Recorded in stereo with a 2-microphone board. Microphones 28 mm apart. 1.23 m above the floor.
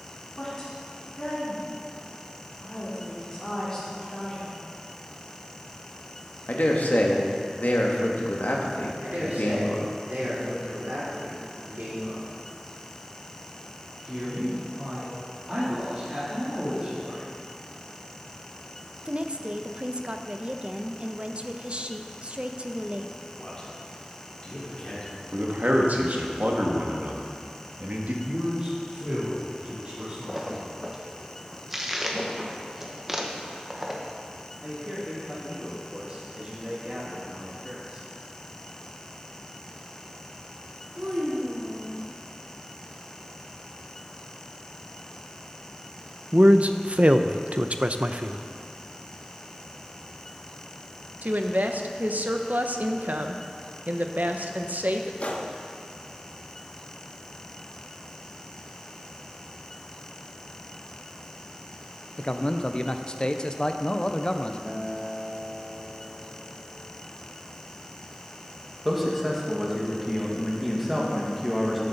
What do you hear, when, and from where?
0.4 s a woman speaking: 25° left (ahead or behind), 4 m
6.5 s a man speaking: 75° left (ahead or behind), 1.4 m
9.0 s a man speaking: 80° right, 4 m
14.0 s a man speaking: 35° right (ahead or behind), 3 m
19.1 s a woman speaking: 40° right (ahead or behind), 0.6 m
23.4 s a man speaking: 30° left (ahead or behind), 3 m
25.3 s a man speaking: 65° right (ahead or behind), 1.4 m
28.2 s a man speaking: 40° right (ahead or behind), 3.5 m
30.3 s a splash: 10° right (ahead or behind), 1.1 m
34.6 s a man speaking: 30° right (ahead or behind), 2 m
41.0 s a child speaking: 55° right (ahead or behind), 3 m
46.3 s a man speaking: 50° right (ahead or behind), 0.5 m
51.2 s a woman speaking: 80° right, 0.8 m
55.2 s a gunshot: 55° left (ahead or behind), 0.9 m
62.2 s a man speaking: 30° left (ahead or behind), 0.5 m
64.7 s a guitar: 10° right (ahead or behind), 1.5 m
68.8 s a man speaking: centre (ahead or behind), 1.7 m